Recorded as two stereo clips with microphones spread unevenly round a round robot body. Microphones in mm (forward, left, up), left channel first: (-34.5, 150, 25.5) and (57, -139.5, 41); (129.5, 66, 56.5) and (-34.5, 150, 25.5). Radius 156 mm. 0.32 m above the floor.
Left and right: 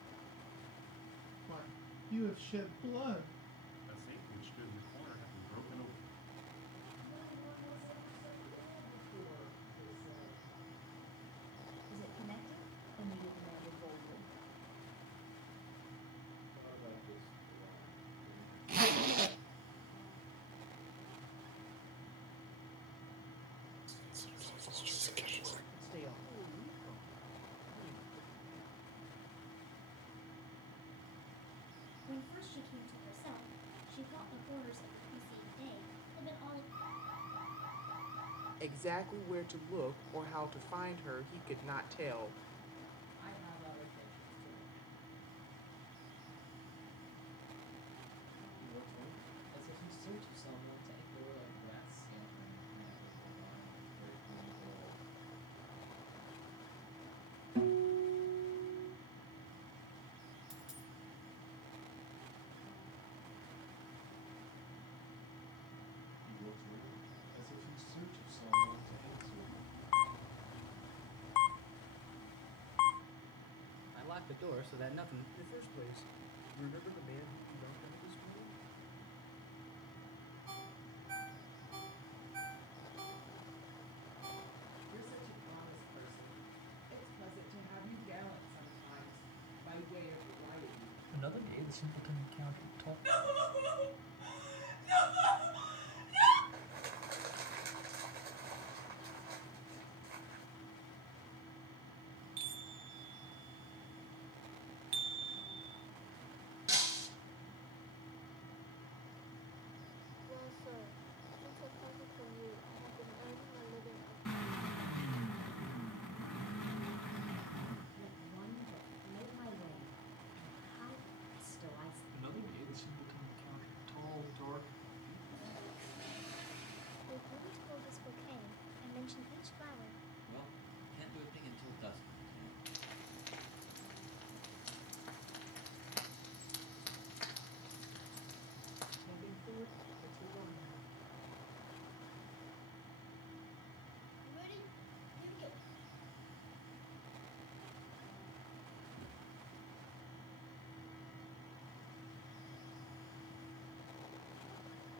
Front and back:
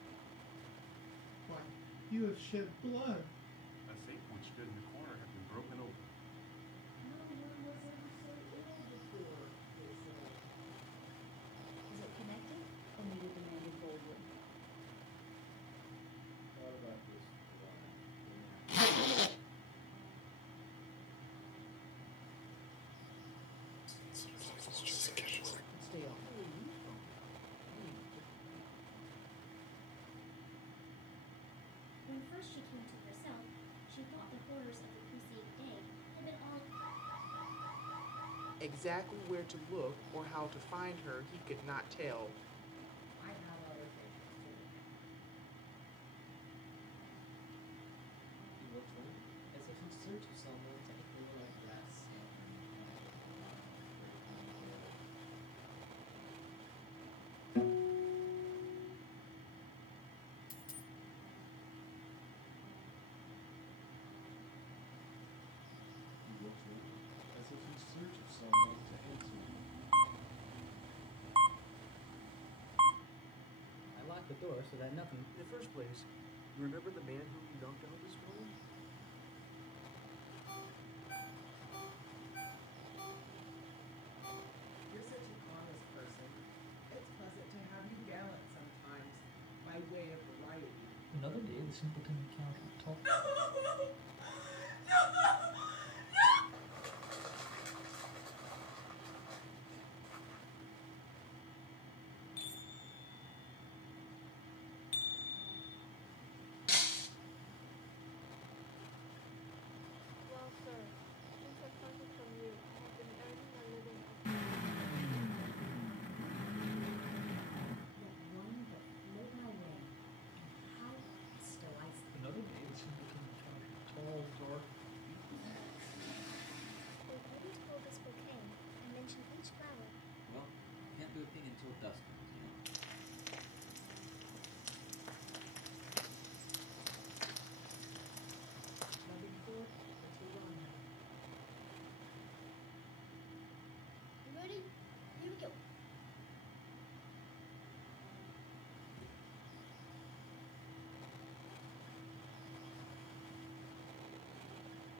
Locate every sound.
1.5 s a man speaking: 10° right, 9.5 m
3.9 s a man speaking: 40° left, 3 m
7.0 s a woman speaking: 5° right, 6.5 m
11.9 s a woman speaking: 15° left, 2.5 m
16.4 s a man speaking: 25° right, 6.5 m
18.7 s a zipper: 10° right, 1.2 m
23.9 s whispering: 20° right, 0.9 m
25.7 s a man speaking: 30° left, 0.9 m
32.1 s a woman speaking: straight ahead, 8 m
36.7 s an alarm: 5° right, 9.5 m
38.6 s a woman speaking: 150° right, 0.9 m
43.2 s a man speaking: 10° left, 8.5 m
48.6 s a man speaking: 20° right, 9.5 m
51.1 s a man speaking: 5° right, 8.5 m
57.5 s a guitar: straight ahead, 7 m
60.5 s a dropped coin: 15° left, 1.6 m
66.2 s a man speaking: 20° right, 9.5 m
68.5 s a camera shutter: 85° left, 0.7 m
73.9 s a man speaking: 95° right, 1.1 m
75.3 s a man speaking: 85° left, 1.4 m
80.5 s a ringtone: 70° right, 3 m
84.9 s a woman speaking: 5° right, 3.5 m
91.1 s a man speaking: 130° right, 1.3 m
93.0 s a scream: 5° right, 4 m
96.5 s crushing: 120° right, 1.2 m
102.4 s a chime: 70° right, 1.9 m
106.7 s breaking glass: 5° left, 3 m
110.3 s a woman speaking: 135° right, 1.3 m
114.2 s a drill: 20° left, 3.5 m
118.0 s a woman speaking: 20° left, 5 m
122.1 s a man speaking: 60° right, 3.5 m
125.3 s a toilet flushing: 10° right, 7 m
127.1 s a woman speaking: 15° left, 1.5 m
130.3 s a man speaking: 30° right, 6.5 m
132.7 s frying: 20° left, 3 m
139.1 s a woman speaking: 5° left, 7.5 m
144.2 s a child speaking: 45° left, 1.8 m
149.0 s a thud: 10° right, 3.5 m